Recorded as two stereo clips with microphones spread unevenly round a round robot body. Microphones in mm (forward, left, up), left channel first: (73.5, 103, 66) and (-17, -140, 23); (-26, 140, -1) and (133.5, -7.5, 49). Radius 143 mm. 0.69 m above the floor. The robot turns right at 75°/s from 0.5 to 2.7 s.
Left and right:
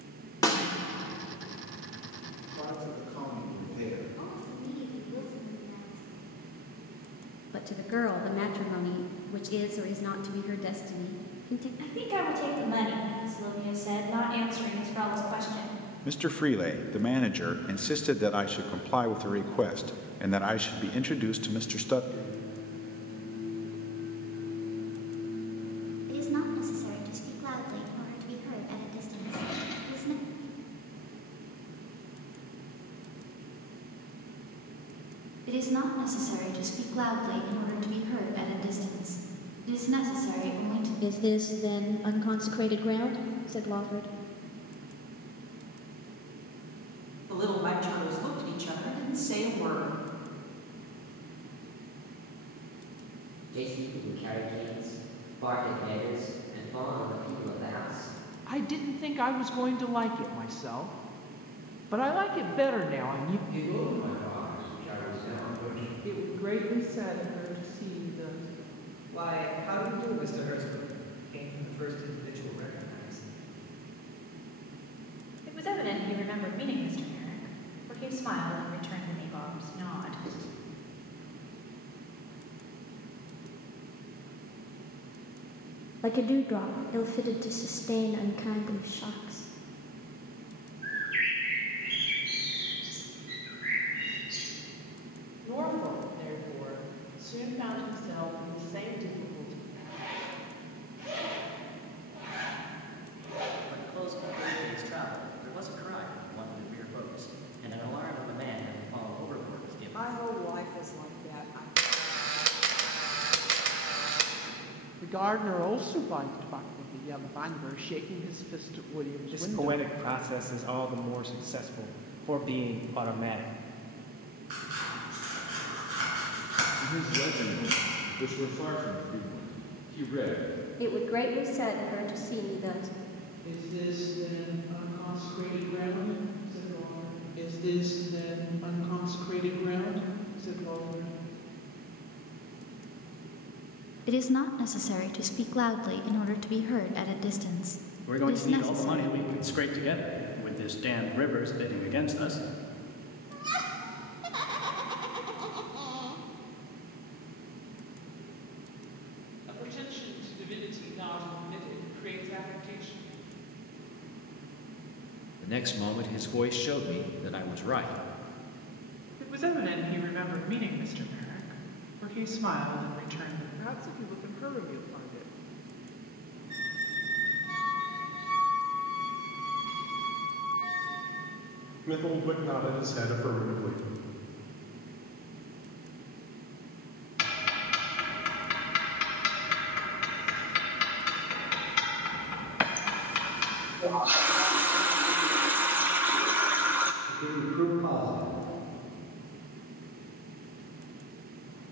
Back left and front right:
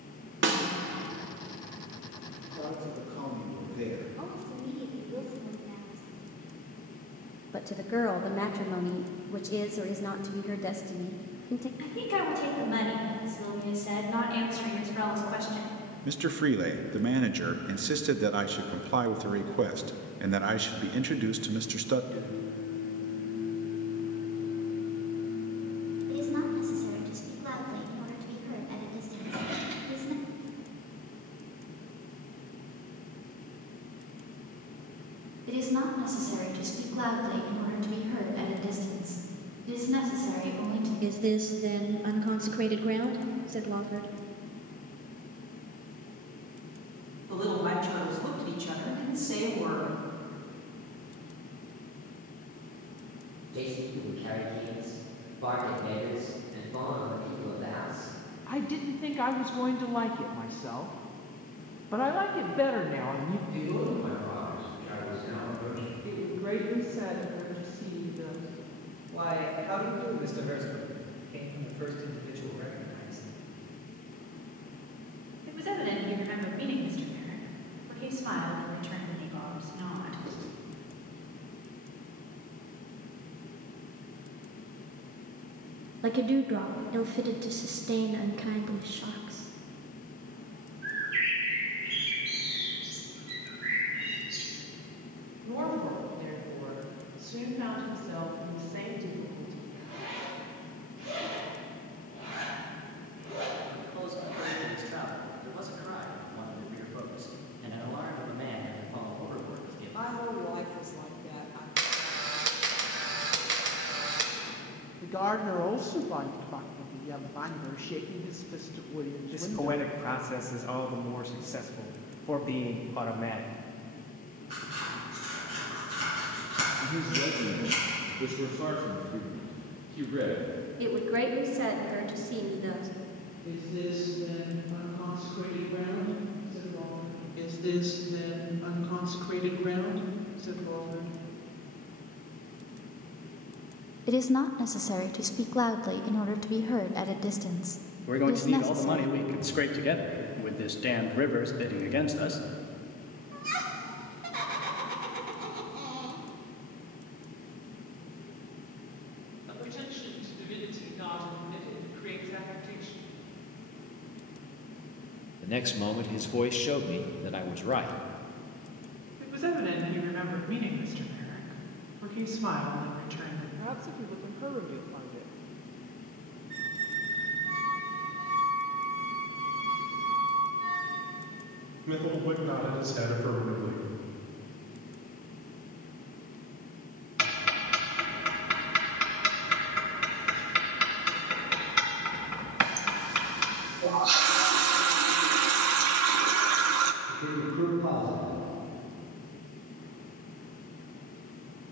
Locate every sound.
0.4 s a snare drum: 10° right, 1.7 m; by 0.7 s straight ahead, 1.7 m
2.4 s a man speaking: 115° right, 3.5 m; by 4.1 s 95° right, 3.5 m
4.2 s a woman speaking: 20° left, 2.5 m
7.5 s a woman speaking: 90° left, 0.5 m
11.8 s a woman speaking: straight behind, 2 m
16.1 s a man speaking: 25° right, 0.5 m
22.1 s singing: 120° left, 1.0 m
26.1 s a woman speaking: 90° right, 1.4 m
29.1 s a drawer: 10° right, 2 m
35.5 s a woman speaking: 90° right, 1.8 m
41.0 s a woman speaking: 5° right, 0.8 m
47.3 s a woman speaking: 90° right, 3 m
53.5 s a man speaking: 85° right, 1.8 m
58.5 s a woman speaking: straight behind, 0.5 m
63.5 s a man speaking: 170° right, 2 m
66.0 s a woman speaking: 140° right, 1.0 m
69.1 s a man speaking: 105° right, 4 m
75.5 s a woman speaking: 20° right, 3 m
80.2 s writing: 70° right, 2.0 m
86.0 s a woman speaking: 20° right, 0.6 m
90.8 s a bird: 55° right, 3.5 m
95.4 s a woman speaking: 45° right, 3 m
99.7 s a zipper: 50° right, 4 m
103.7 s a man speaking: 85° right, 1.3 m
109.9 s a woman speaking: 155° left, 1.0 m
111.8 s a camera shutter: 65° right, 0.7 m
115.0 s a woman speaking: 175° right, 0.5 m
119.3 s a man speaking: 165° right, 0.6 m
124.5 s scissors: 110° right, 3.5 m
126.8 s a man speaking: 10° right, 2.0 m
130.8 s a woman speaking: 15° right, 1.4 m
133.4 s a woman speaking: 150° right, 2.5 m
137.4 s a woman speaking: 140° left, 1.6 m
144.1 s a woman speaking: 95° left, 0.5 m
148.1 s a man speaking: 110° left, 0.9 m
153.3 s laughter: 80° right, 1.1 m
159.5 s a woman speaking: 170° right, 1.8 m
165.4 s a man speaking: 110° left, 0.7 m
169.2 s a woman speaking: 80° right, 1.4 m
173.6 s a woman speaking: 20° left, 0.8 m
176.5 s a squeak: 110° right, 1.0 m
181.9 s a man speaking: 35° right, 2.5 m
187.2 s ticking: 45° left, 2.5 m
192.6 s a running tap: 30° right, 0.5 m
197.0 s a man speaking: 80° right, 1.7 m